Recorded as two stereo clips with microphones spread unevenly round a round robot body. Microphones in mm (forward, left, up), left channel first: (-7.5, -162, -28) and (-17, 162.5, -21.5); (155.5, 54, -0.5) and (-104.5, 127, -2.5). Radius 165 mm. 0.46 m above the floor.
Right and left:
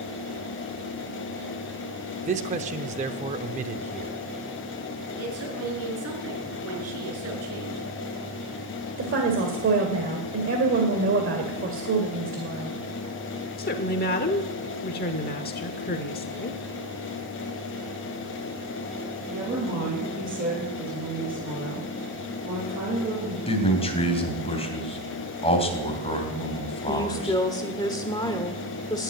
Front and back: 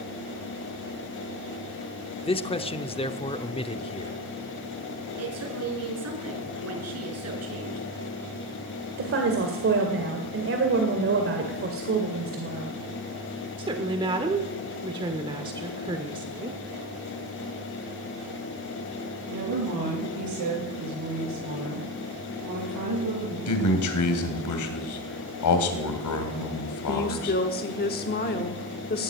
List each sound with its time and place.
2.2 s a man speaking: 40° left, 0.8 m
5.2 s a woman speaking: 135° left, 5 m
9.0 s a woman speaking: 140° left, 2 m
13.6 s a woman speaking: 130° right, 1.0 m
19.3 s a woman speaking: 155° left, 10 m
23.5 s a man speaking: 15° right, 2.5 m
26.9 s a woman speaking: 20° right, 1.0 m